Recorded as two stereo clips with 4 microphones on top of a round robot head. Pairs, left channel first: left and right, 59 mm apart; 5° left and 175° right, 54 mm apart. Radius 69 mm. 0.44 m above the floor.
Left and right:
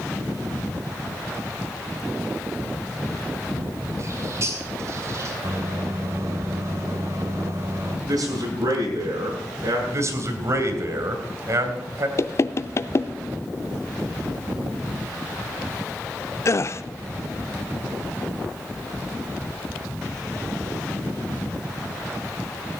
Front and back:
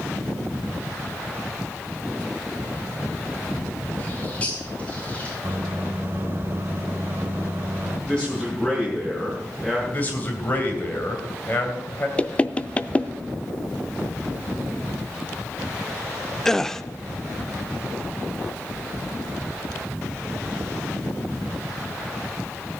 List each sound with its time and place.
4.0 s a bird: 60° right, 3 m
5.4 s a microwave: 125° right, 1.7 m
8.1 s a man speaking: 70° right, 6.5 m
9.9 s a man speaking: 55° right, 2.5 m
12.2 s knocking: 65° left, 0.6 m
16.4 s a gasp: 85° left, 0.6 m